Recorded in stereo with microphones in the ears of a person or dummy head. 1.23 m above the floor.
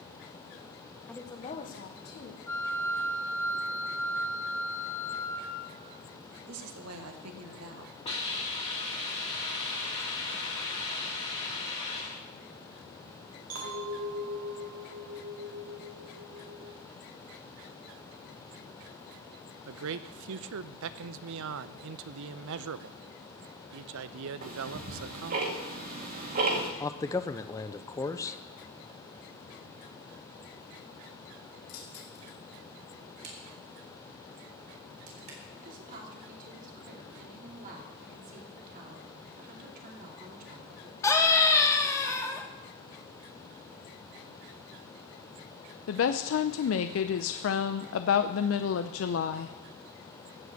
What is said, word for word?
And it's the lowest half, too. This is the way I figure it out. A great future beckons me on into the immeasurable. Each idea develops a company. Off the government land, of course. The best time to make it is from about the middle of July.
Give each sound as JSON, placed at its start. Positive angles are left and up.
{"t": 1.1, "sound": "a woman speaking", "side_deg": 5, "distance_m": 0.9}
{"t": 2.5, "sound": "a flute", "side_deg": 10, "distance_m": 1.6}
{"t": 6.5, "sound": "a woman speaking", "side_deg": -80, "distance_m": 1.7}
{"t": 8.1, "sound": "a hiss", "side_deg": 35, "distance_m": 2.0}
{"t": 13.5, "sound": "a clink", "side_deg": -80, "distance_m": 3.0}
{"t": 19.6, "sound": "a man speaking", "side_deg": -70, "distance_m": 0.5}
{"t": 24.4, "sound": "ticking", "side_deg": -45, "distance_m": 1.8}
{"t": 26.8, "sound": "a man speaking", "side_deg": 15, "distance_m": 0.6}
{"t": 31.7, "sound": "keys jangling", "side_deg": 85, "distance_m": 4.5}
{"t": 33.2, "sound": "a crack", "side_deg": -80, "distance_m": 4.0}
{"t": 35.5, "sound": "a woman speaking", "side_deg": -50, "distance_m": 2.5}
{"t": 41.0, "sound": "a scream", "side_deg": 15, "distance_m": 2.0}
{"t": 45.9, "sound": "a woman speaking", "side_deg": 65, "distance_m": 0.5}